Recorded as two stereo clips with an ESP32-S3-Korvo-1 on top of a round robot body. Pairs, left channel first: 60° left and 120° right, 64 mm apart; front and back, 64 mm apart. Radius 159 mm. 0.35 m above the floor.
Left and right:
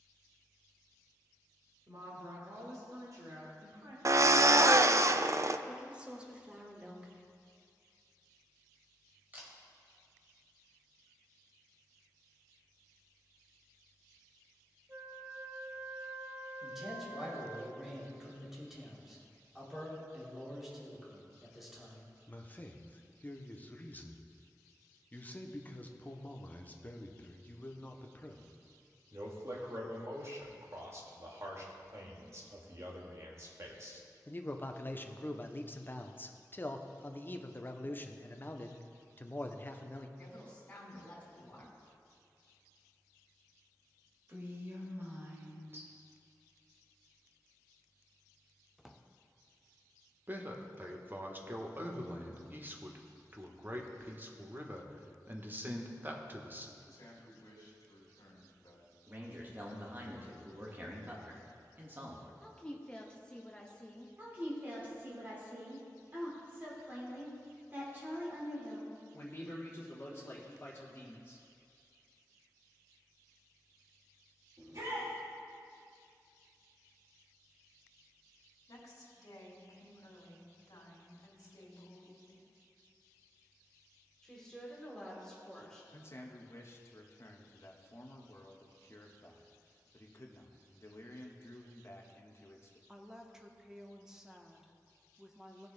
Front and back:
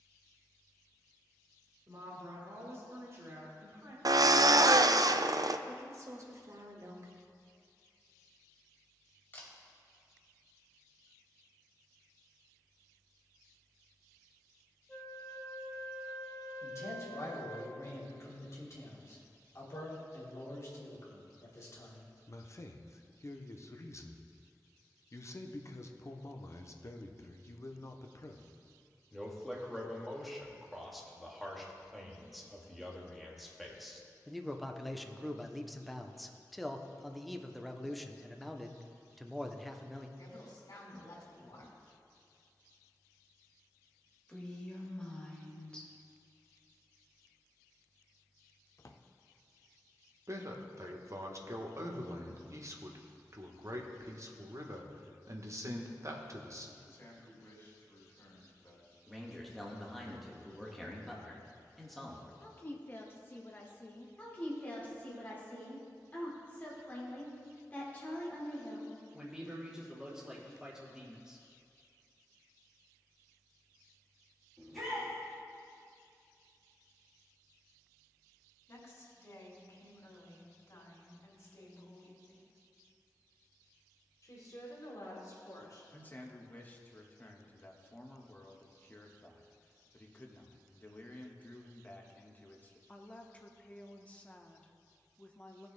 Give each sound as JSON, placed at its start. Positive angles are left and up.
{"t": 1.9, "sound": "a woman speaking", "azimuth_deg": -140, "distance_m": 3.0}
{"t": 4.0, "sound": "a drill", "azimuth_deg": -160, "distance_m": 0.5}
{"t": 5.7, "sound": "a woman speaking", "azimuth_deg": 170, "distance_m": 1.8}
{"t": 9.3, "sound": "a camera shutter", "azimuth_deg": -60, "distance_m": 2.5}
{"t": 14.9, "sound": "a flute", "azimuth_deg": -70, "distance_m": 2.5}
{"t": 16.6, "sound": "a man speaking", "azimuth_deg": -35, "distance_m": 3.0}
{"t": 22.3, "sound": "a man speaking", "azimuth_deg": 5, "distance_m": 1.0}
{"t": 29.1, "sound": "a man speaking", "azimuth_deg": -90, "distance_m": 2.0}
{"t": 34.3, "sound": "a man speaking", "azimuth_deg": 90, "distance_m": 1.0}
{"t": 40.2, "sound": "a woman speaking", "azimuth_deg": -10, "distance_m": 3.0}
{"t": 44.3, "sound": "a woman speaking", "azimuth_deg": -75, "distance_m": 2.0}
{"t": 48.8, "sound": "a drawer", "azimuth_deg": -40, "distance_m": 0.7}
{"t": 50.3, "sound": "a man speaking", "azimuth_deg": -170, "distance_m": 1.4}
{"t": 56.8, "sound": "a man speaking", "azimuth_deg": 45, "distance_m": 2.5}
{"t": 59.1, "sound": "a man speaking", "azimuth_deg": -90, "distance_m": 1.5}
{"t": 62.4, "sound": "a woman speaking", "azimuth_deg": -5, "distance_m": 1.4}
{"t": 64.2, "sound": "a woman speaking", "azimuth_deg": -65, "distance_m": 3.0}
{"t": 69.1, "sound": "a man speaking", "azimuth_deg": 105, "distance_m": 1.5}
{"t": 74.6, "sound": "a shout", "azimuth_deg": -95, "distance_m": 3.0}
{"t": 78.7, "sound": "a woman speaking", "azimuth_deg": 40, "distance_m": 3.0}
{"t": 84.2, "sound": "a woman speaking", "azimuth_deg": -20, "distance_m": 3.0}
{"t": 85.9, "sound": "a man speaking", "azimuth_deg": 50, "distance_m": 1.5}
{"t": 92.9, "sound": "a woman speaking", "azimuth_deg": -50, "distance_m": 1.2}